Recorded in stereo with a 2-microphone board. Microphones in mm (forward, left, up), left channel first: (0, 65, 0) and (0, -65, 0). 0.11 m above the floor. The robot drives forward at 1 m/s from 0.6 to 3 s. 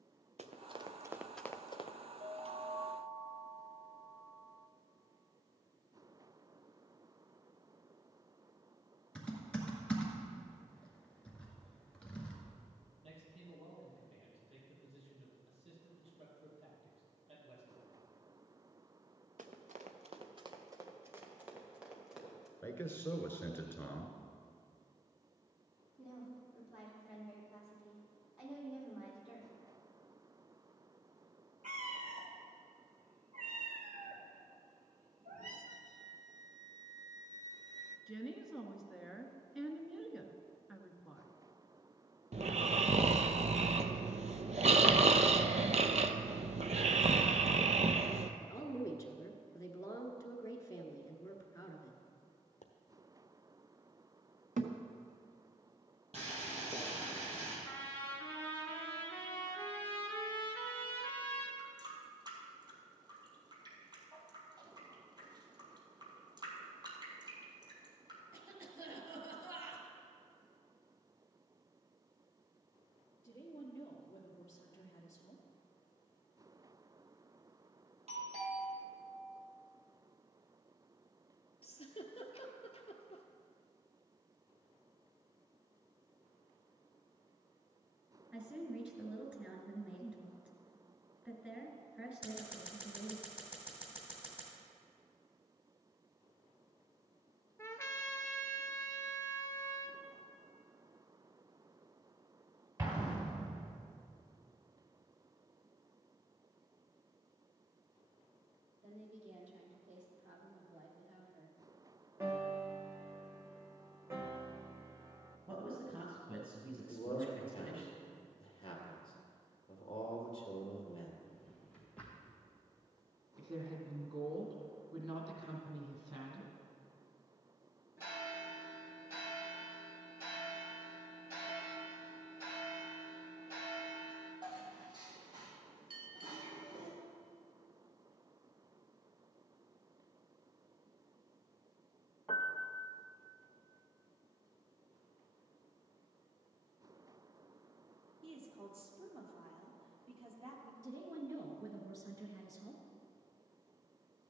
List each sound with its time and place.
0.4 s running footsteps: 60° right (ahead or behind), 1.1 m; by 2.0 s 50° left (ahead or behind), 0.9 m
2.2 s a chime: 65° right (ahead or behind), 0.5 m; by 4.7 s 30° right (ahead or behind), 1.0 m
9.2 s typing on a keyboard: 10° left (ahead or behind), 2 m
13.0 s a man speaking: 50° right (ahead or behind), 4 m
19.4 s running footsteps: 90° right, 1.0 m; by 22.5 s centre (ahead or behind), 3 m
22.6 s a man speaking: 15° left (ahead or behind), 1.1 m
26.0 s a woman speaking: 5° right (ahead or behind), 4.5 m
31.6 s a cat meowing: 70° right (ahead or behind), 2.5 m
35.7 s a flute: 70° left (ahead or behind), 0.7 m
38.1 s a woman speaking: 5° right (ahead or behind), 1.1 m
42.3 s snoring: 60° right (ahead or behind), 0.6 m
48.4 s a woman speaking: 25° left (ahead or behind), 1.2 m
52.6 s a pop: 75° left (ahead or behind), 1.0 m
54.6 s a thud: 75° right (ahead or behind), 1.5 m
56.1 s boiling: 55° right (ahead or behind), 4 m
57.6 s a trumpet: 20° left (ahead or behind), 1.7 m
61.6 s a running tap: 35° right (ahead or behind), 1.7 m
68.3 s a cough: 30° right (ahead or behind), 2.5 m
73.2 s a woman speaking: 25° left (ahead or behind), 2 m
78.1 s a doorbell: 55° right (ahead or behind), 4 m
81.6 s a giggle: 50° left (ahead or behind), 1.0 m
88.3 s a woman speaking: 10° right (ahead or behind), 1.8 m
92.2 s scissors: 45° right (ahead or behind), 2.5 m
97.6 s a trumpet: 20° left (ahead or behind), 0.6 m
102.8 s an explosion: 25° right (ahead or behind), 1.8 m
108.8 s a woman speaking: 65° right (ahead or behind), 3 m
112.2 s a piano: 20° right (ahead or behind), 1.3 m
115.5 s a man speaking: 30° right (ahead or behind), 2 m
116.9 s a man speaking: 40° left (ahead or behind), 2 m
121.3 s a drawer: 10° left (ahead or behind), 1.8 m
123.4 s a woman speaking: 45° right (ahead or behind), 3 m
128.0 s a bell: 20° right (ahead or behind), 4 m
134.4 s dishes clattering: 35° right (ahead or behind), 3 m
135.9 s a bell: 45° right (ahead or behind), 1.6 m
142.3 s a piano: 5° left (ahead or behind), 1.2 m
148.2 s a woman speaking: 45° right (ahead or behind), 2.0 m
150.8 s a woman speaking: 25° right (ahead or behind), 1.4 m